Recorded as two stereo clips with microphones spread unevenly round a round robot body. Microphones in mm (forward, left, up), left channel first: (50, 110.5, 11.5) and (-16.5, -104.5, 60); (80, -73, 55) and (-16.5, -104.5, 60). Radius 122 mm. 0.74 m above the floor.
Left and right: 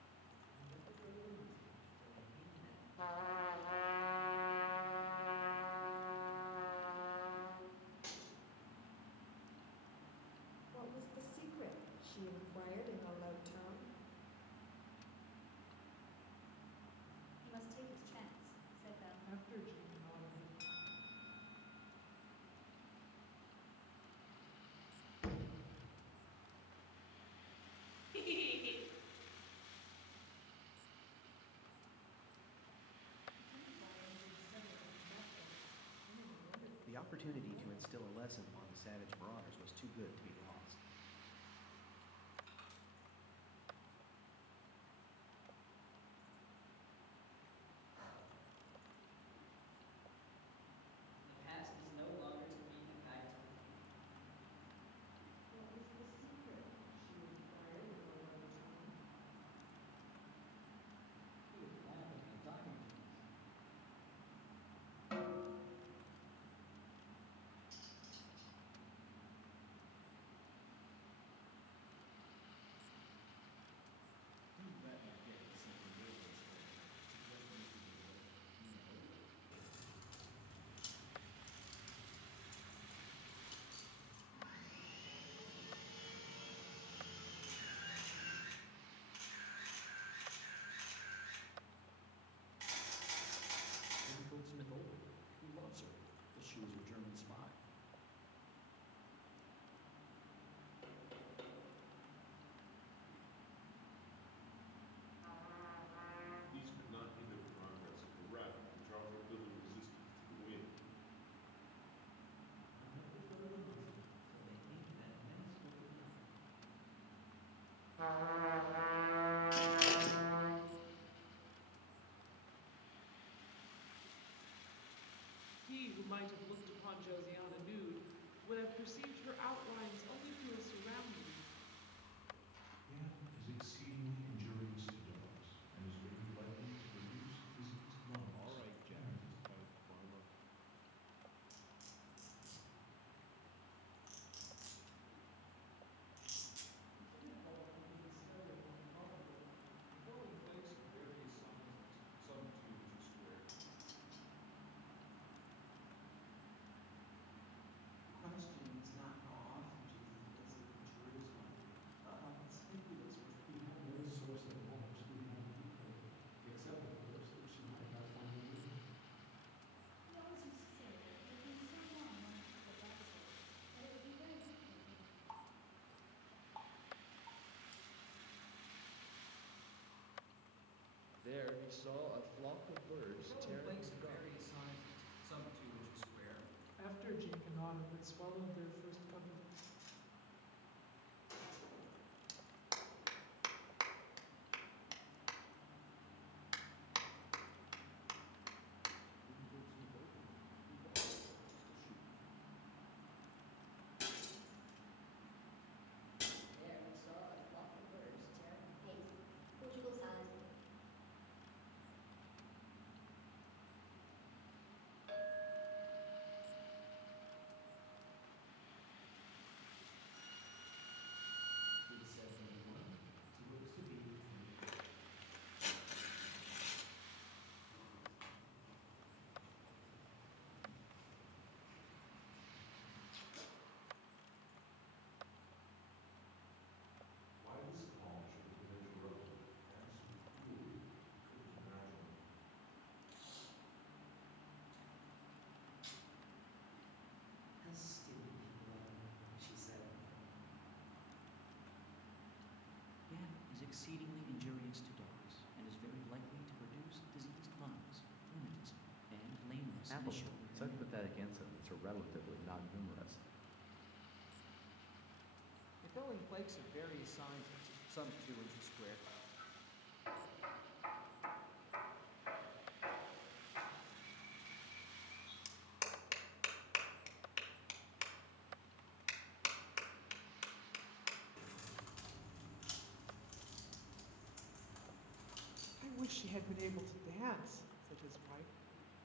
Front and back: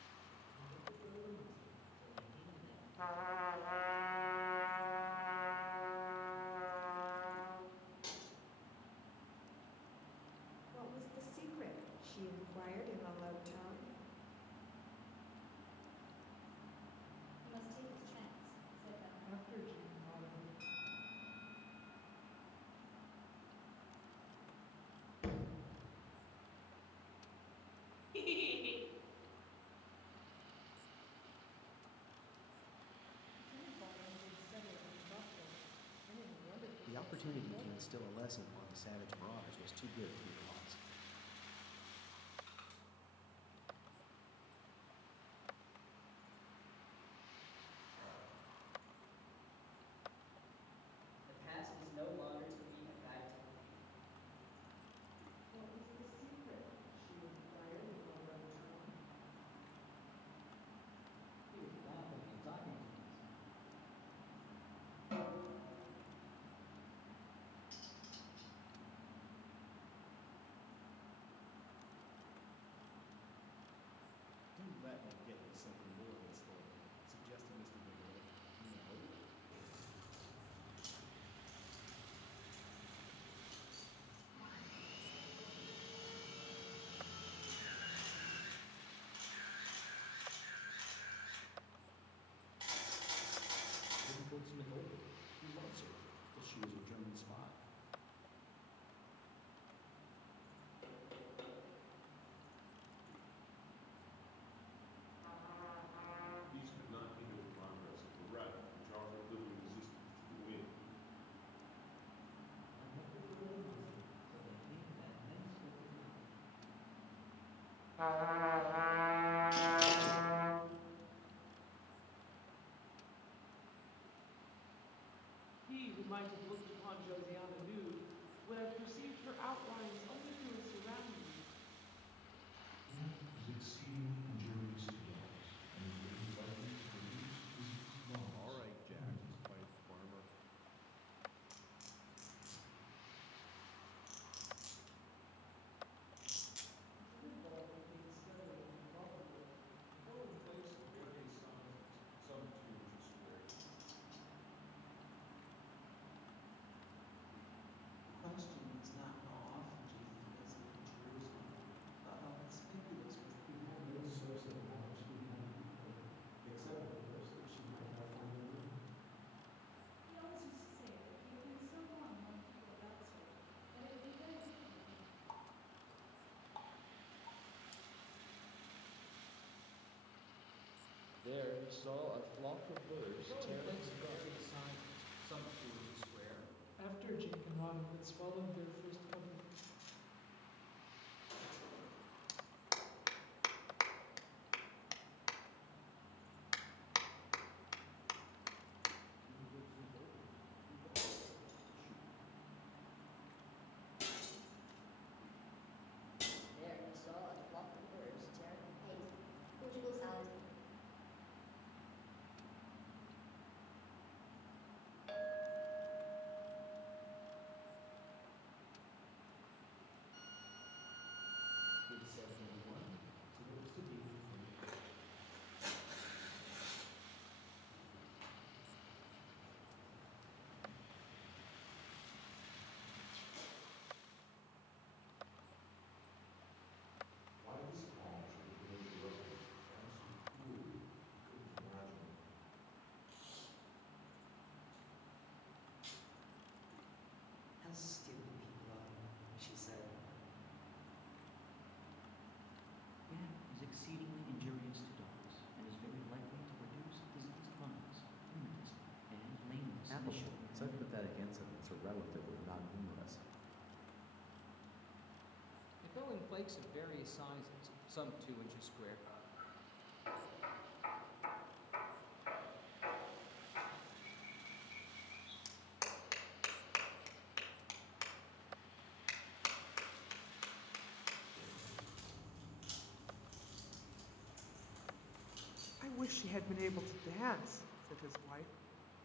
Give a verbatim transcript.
What was the secret? She inquired in a low tone. He must take his chance, said Belle. After Jean nodded, the opportunity to instill a lesson on the savage marauders was too good to be lost. The past is no longer to be a guide to the future. What was the secret? She inquired in a low tone. He was laughing and talking to himself. Do let me get you something more than a story, suggested Mister Bigelow. No? Then told Smith openly. He loves her, that she was a German spy. These could not hinder the progress of the raft, which awkwardly resisted to the wind. I met with the little monkey, so they came to that nice open ground. He who might have looked upon Josiana nude would have perceived her outlines only through her surroundings. Man is exceedingly injurious to dogs, and is very likely to produce diseased lungs. All right, Jack, piped the farmer. Tenenbaum began scouring the property. The following place bear a settlement, some two inches square. The question is not how often do you visit Jerusalem, but how conspicuous was it? We had no source of knowledge behind people, except, of course, that she might have fine women. He always used to say that he had been so long among people of that sort, that it would be very difficult for him. There he saw a flock of birds tearing the sky. Various sizes, some two inches square. After Jean and Autumn swallowed their first cup of Smith openly. He loves her, that she There he saw a flock of birds tearing the pavement. Portugal salad. It was seven eighty-one, so it was to be for twenty-eight. Why this call should have been interrupted and so cruelly, he couldn't imagine. How stupid people are, she said. Man is exceedingly injurious to dogs, and is very likely to produce diseased lungs, rheumatism, and lameness in the shoulder. Such pathetic incidents are relatively not numerous. They grow in flakes of various sizes, some two inches square. I wish she had been able to dance, said his wife.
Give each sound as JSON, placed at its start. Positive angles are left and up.
{"t": 0.3, "sound": "a man speaking", "azimuth_deg": -5, "distance_m": 3.0}
{"t": 3.0, "sound": "a trumpet", "azimuth_deg": 65, "distance_m": 0.5}
{"t": 8.0, "sound": "breaking glass", "azimuth_deg": -25, "distance_m": 2.0}
{"t": 10.7, "sound": "a woman speaking", "azimuth_deg": 90, "distance_m": 1.0}
{"t": 17.4, "sound": "a woman speaking", "azimuth_deg": 145, "distance_m": 1.5}
{"t": 19.2, "sound": "a woman speaking", "azimuth_deg": 130, "distance_m": 1.1}
{"t": 20.6, "sound": "a bell", "azimuth_deg": 100, "distance_m": 0.5}
{"t": 25.2, "sound": "a thud", "azimuth_deg": 40, "distance_m": 1.0}
{"t": 28.1, "sound": "a giggle", "azimuth_deg": 25, "distance_m": 1.7}
{"t": 33.4, "sound": "a woman speaking", "azimuth_deg": -90, "distance_m": 0.8}
{"t": 36.9, "sound": "a man speaking", "azimuth_deg": 0, "distance_m": 0.6}
{"t": 42.5, "sound": "crushing", "azimuth_deg": -55, "distance_m": 2.5}
{"t": 47.9, "sound": "breathing", "azimuth_deg": -175, "distance_m": 1.3}
{"t": 51.3, "sound": "a man speaking", "azimuth_deg": -100, "distance_m": 3.5}
{"t": 55.5, "sound": "a woman speaking", "azimuth_deg": -50, "distance_m": 3.0}
{"t": 61.5, "sound": "a man speaking", "azimuth_deg": -40, "distance_m": 1.2}
{"t": 65.1, "sound": "a snare drum", "azimuth_deg": 165, "distance_m": 1.0}
{"t": 67.7, "sound": "cutlery clinking", "azimuth_deg": -55, "distance_m": 2.5}
{"t": 74.6, "sound": "a man speaking", "azimuth_deg": -70, "distance_m": 1.0}
{"t": 79.5, "sound": "keys jangling", "azimuth_deg": 140, "distance_m": 0.9}
{"t": 84.3, "sound": "sawing", "azimuth_deg": 5, "distance_m": 2.5}
{"t": 87.4, "sound": "a camera shutter", "azimuth_deg": -120, "distance_m": 2.0}
{"t": 94.0, "sound": "a man speaking", "azimuth_deg": -15, "distance_m": 1.1}
{"t": 100.8, "sound": "knocking", "azimuth_deg": -35, "distance_m": 3.0}
{"t": 105.2, "sound": "a trumpet", "azimuth_deg": -15, "distance_m": 2.5}
{"t": 106.5, "sound": "a man speaking", "azimuth_deg": 30, "distance_m": 0.9}
{"t": 112.5, "sound": "a man speaking", "azimuth_deg": -125, "distance_m": 1.6}
{"t": 118.0, "sound": "a trumpet", "azimuth_deg": -90, "distance_m": 1.0}
{"t": 119.5, "sound": "scissors", "azimuth_deg": 45, "distance_m": 0.7}
{"t": 125.7, "sound": "a woman speaking", "azimuth_deg": 85, "distance_m": 0.7}
{"t": 131.5, "sound": "footsteps", "azimuth_deg": 5, "distance_m": 3.0}
{"t": 132.9, "sound": "a man speaking", "azimuth_deg": -15, "distance_m": 2.0}
{"t": 138.3, "sound": "a man speaking", "azimuth_deg": -145, "distance_m": 0.5}
{"t": 141.5, "sound": "cutlery clinking", "azimuth_deg": -80, "distance_m": 1.8}
{"t": 146.9, "sound": "a woman speaking", "azimuth_deg": -110, "distance_m": 1.8}
{"t": 149.9, "sound": "a man speaking", "azimuth_deg": -175, "distance_m": 2.5}
{"t": 153.5, "sound": "cutlery clinking", "azimuth_deg": 35, "distance_m": 1.1}
{"t": 158.1, "sound": "a woman speaking", "azimuth_deg": -25, "distance_m": 3.0}
{"t": 163.5, "sound": "a man speaking", "azimuth_deg": -170, "distance_m": 2.5}
{"t": 170.1, "sound": "a woman speaking", "azimuth_deg": -170, "distance_m": 1.8}
{"t": 175.3, "sound": "a running tap", "azimuth_deg": -5, "distance_m": 0.9}
{"t": 181.2, "sound": "a man speaking", "azimuth_deg": -160, "distance_m": 0.5}
{"t": 183.2, "sound": "a man speaking", "azimuth_deg": -130, "distance_m": 1.2}
{"t": 186.8, "sound": "a woman speaking", "azimuth_deg": 5, "distance_m": 1.4}
{"t": 189.5, "sound": "a gunshot", "azimuth_deg": -5, "distance_m": 1.5}
{"t": 192.3, "sound": "a clap", "azimuth_deg": -30, "distance_m": 0.7}
{"t": 199.2, "sound": "a man speaking", "azimuth_deg": 120, "distance_m": 0.6}
{"t": 200.9, "sound": "breaking glass", "azimuth_deg": 30, "distance_m": 1.3}
{"t": 206.6, "sound": "a man speaking", "azimuth_deg": -70, "distance_m": 1.3}
{"t": 208.8, "sound": "a woman speaking", "azimuth_deg": -40, "distance_m": 2.5}
{"t": 215.1, "sound": "a clink", "azimuth_deg": -70, "distance_m": 2.0}
{"t": 220.1, "sound": "a violin", "azimuth_deg": -30, "distance_m": 2.5}
{"t": 221.9, "sound": "a man speaking", "azimuth_deg": -130, "distance_m": 1.2}
{"t": 224.6, "sound": "tearing paper", "azimuth_deg": 130, "distance_m": 0.5}
{"t": 227.7, "sound": "ticking", "azimuth_deg": 155, "distance_m": 2.5}
{"t": 233.1, "sound": "tape being pulled", "azimuth_deg": 20, "distance_m": 1.8}
{"t": 237.4, "sound": "a man speaking", "azimuth_deg": -130, "distance_m": 3.5}
{"t": 243.1, "sound": "tape being pulled", "azimuth_deg": 180, "distance_m": 1.8}
{"t": 247.6, "sound": "a man speaking", "azimuth_deg": -65, "distance_m": 2.0}
{"t": 253.1, "sound": "a man speaking", "azimuth_deg": 135, "distance_m": 0.7}
{"t": 259.9, "sound": "a man speaking", "azimuth_deg": 155, "distance_m": 0.5}
{"t": 265.8, "sound": "a man speaking", "azimuth_deg": 15, "distance_m": 0.6}
{"t": 269.1, "sound": "hammering", "azimuth_deg": 5, "distance_m": 1.8}
{"t": 274.0, "sound": "a bird", "azimuth_deg": 0, "distance_m": 1.7}
{"t": 275.4, "sound": "a clap", "azimuth_deg": 55, "distance_m": 0.9}
{"t": 281.4, "sound": "keys jangling", "azimuth_deg": 155, "distance_m": 0.9}
{"t": 285.8, "sound": "a woman speaking", "azimuth_deg": -40, "distance_m": 0.6}